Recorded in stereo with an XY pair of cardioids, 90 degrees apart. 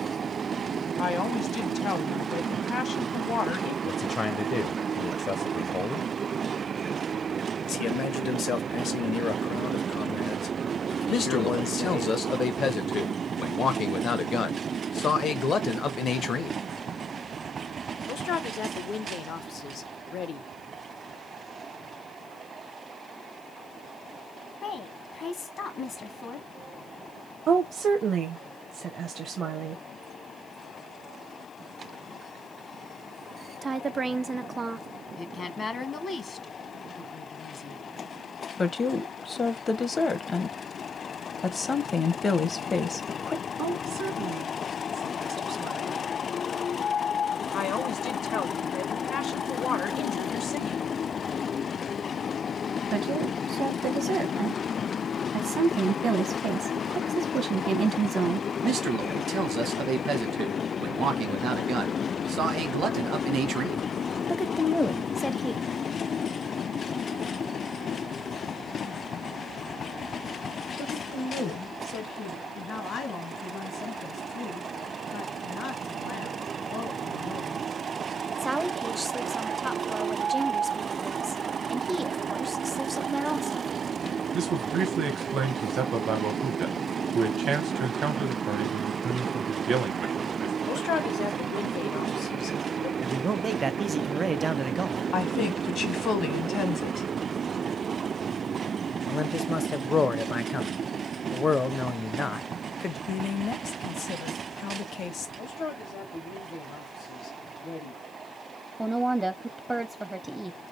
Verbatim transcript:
I always did tell you that your passion for water... What's he trying to do? Be excessively holy? Has he imagined himself passing near a crowd of comrades? Mister Lawrence tells us of a peasant who, when walking without a gun, saw a glutton up in a tree. Ostrov is at the Windvane offices, ready. Wait, pray stop, Mister Thorpe. Oh, certainly, said Esther, smiling. Tie the brains in a cloth. It can't matter in the least. But you served the dessert, and that's something in Billy's face. Quick, oh, certainly, said Esther, smiling. I always did tell you that your passion for water injured your singing. But you served the dessert, and that's something in Billy's face. Quick's pushing him into his own. Mister Lloyd tells us of a peasant who, when walking without a gun, saw a glutton up in a tree. Look at the moon, said he. Look at the moon, said he. Now I long to run someplace too, but not to land. Oh, no. Sally Page sleeps on the top floor where the janitor school lives, and he, of course, sleeps up there also. This was briefly explained to Zeppa by Mahuta, who had chanced to encounter the party in returning from his yelling with Ostrov is at the Windvane offices. We won't make that easy parade down to the Gulf. I think that she fully intends it. Olympus must have roared at my coming. The world, knowing you not, could... We may next consider how the case... Ostrov is at the Windvane offices, ready. Oh, no wonder, cooked birds for her to eat.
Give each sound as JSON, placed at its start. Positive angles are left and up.
{"t": 1.0, "sound": "a woman speaking", "azimuth_deg": 55, "distance_m": 0.9}
{"t": 3.8, "sound": "a man speaking", "azimuth_deg": 45, "distance_m": 0.6}
{"t": 7.7, "sound": "a man speaking", "azimuth_deg": 70, "distance_m": 0.9}
{"t": 11.1, "sound": "a man speaking", "azimuth_deg": 55, "distance_m": 0.7}
{"t": 18.1, "sound": "a man speaking", "azimuth_deg": 65, "distance_m": 0.7}
{"t": 24.6, "sound": "a woman speaking", "azimuth_deg": 55, "distance_m": 1.1}
{"t": 27.5, "sound": "a woman speaking", "azimuth_deg": -60, "distance_m": 0.6}
{"t": 33.6, "sound": "a woman speaking", "azimuth_deg": -35, "distance_m": 0.6}
{"t": 35.2, "sound": "a woman speaking", "azimuth_deg": 40, "distance_m": 0.8}
{"t": 38.6, "sound": "a woman speaking", "azimuth_deg": 35, "distance_m": 0.7}
{"t": 43.6, "sound": "a woman speaking", "azimuth_deg": -70, "distance_m": 1.0}
{"t": 47.5, "sound": "a woman speaking", "azimuth_deg": 70, "distance_m": 1.0}
{"t": 52.9, "sound": "a woman speaking", "azimuth_deg": -60, "distance_m": 0.8}
{"t": 58.6, "sound": "a man speaking", "azimuth_deg": -65, "distance_m": 0.9}
{"t": 64.3, "sound": "a woman speaking", "azimuth_deg": 15, "distance_m": 0.6}
{"t": 70.8, "sound": "a woman speaking", "azimuth_deg": 65, "distance_m": 1.2}
{"t": 72.5, "sound": "a woman speaking", "azimuth_deg": 60, "distance_m": 1.4}
{"t": 78.4, "sound": "a woman speaking", "azimuth_deg": -20, "distance_m": 0.5}
{"t": 84.3, "sound": "a man speaking", "azimuth_deg": -65, "distance_m": 0.8}
{"t": 90.7, "sound": "a man speaking", "azimuth_deg": 70, "distance_m": 0.9}
{"t": 93.0, "sound": "a man speaking", "azimuth_deg": -40, "distance_m": 0.6}
{"t": 95.1, "sound": "a woman speaking", "azimuth_deg": 65, "distance_m": 1.2}
{"t": 99.1, "sound": "a man speaking", "azimuth_deg": 35, "distance_m": 0.5}
{"t": 103.1, "sound": "a man speaking", "azimuth_deg": 60, "distance_m": 0.9}
{"t": 105.4, "sound": "a man speaking", "azimuth_deg": 65, "distance_m": 1.1}
{"t": 108.8, "sound": "a woman speaking", "azimuth_deg": -15, "distance_m": 0.5}